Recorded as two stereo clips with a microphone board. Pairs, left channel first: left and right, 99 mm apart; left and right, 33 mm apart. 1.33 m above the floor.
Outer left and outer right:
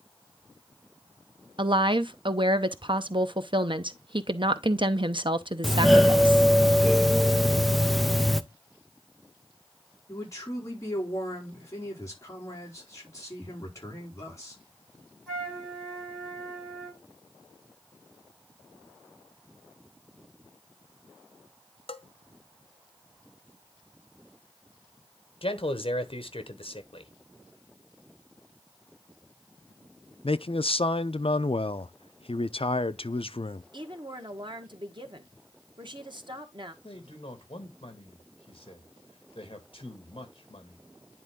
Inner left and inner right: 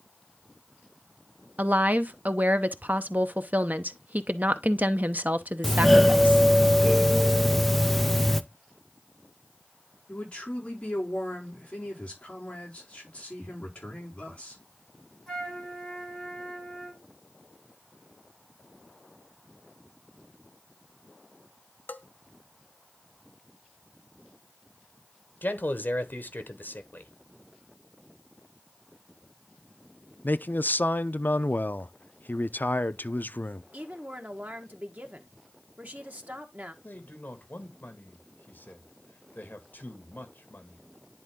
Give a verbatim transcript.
Alive, aware of its possible fulfillment, he could not condemn himself to the sacrifice. It would truly be a worm if any of his comrades should see him returning thus. Gentle is Zarathustra to the sickly. Making a sign to Manuel, he retired to his room. Even were an alarm to be given, were she to stop now. They do not want money, he said. They have too much money.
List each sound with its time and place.
1.6 s a woman speaking: 55° right (ahead or behind), 0.7 m
5.6 s a doorbell: centre (ahead or behind), 0.6 m
10.1 s a man speaking: 30° left (ahead or behind), 4.5 m
15.3 s a flute: 5° left (ahead or behind), 3 m
21.9 s a bell: 70° left (ahead or behind), 0.6 m
25.4 s a man speaking: 65° left (ahead or behind), 1.2 m
30.2 s a man speaking: 65° left (ahead or behind), 0.5 m
33.7 s a woman speaking: 50° right (ahead or behind), 1.2 m
36.8 s a man speaking: 60° left (ahead or behind), 2 m